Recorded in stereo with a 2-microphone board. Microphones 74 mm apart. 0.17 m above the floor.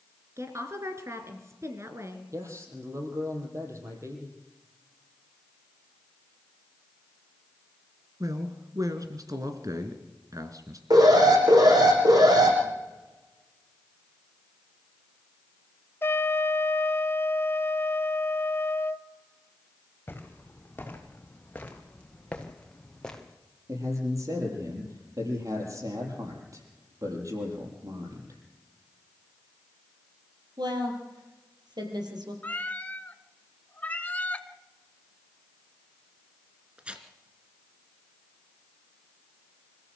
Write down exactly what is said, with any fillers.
Yes, and the little girl on the bed is my baby. Well, where's Mister Loveday? Asked Mister It has been said of him that he had a sad heart, but a joyful mind.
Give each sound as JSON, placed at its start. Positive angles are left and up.
{"t": 0.4, "sound": "a woman speaking", "side_deg": -40, "distance_m": 2.5}
{"t": 2.3, "sound": "a man speaking", "side_deg": -45, "distance_m": 5.0}
{"t": 8.2, "sound": "a man speaking", "side_deg": -55, "distance_m": 2.0}
{"t": 10.9, "sound": "an alarm", "side_deg": -65, "distance_m": 7.5}
{"t": 16.0, "sound": "a trumpet", "side_deg": 35, "distance_m": 0.8}
{"t": 20.1, "sound": "footsteps", "side_deg": 30, "distance_m": 5.5}
{"t": 23.7, "sound": "a man speaking", "side_deg": -50, "distance_m": 6.5}
{"t": 30.6, "sound": "a woman speaking", "side_deg": -70, "distance_m": 5.5}
{"t": 32.4, "sound": "a cat meowing", "side_deg": 25, "distance_m": 1.0}
{"t": 36.8, "sound": "tearing paper", "side_deg": -15, "distance_m": 1.8}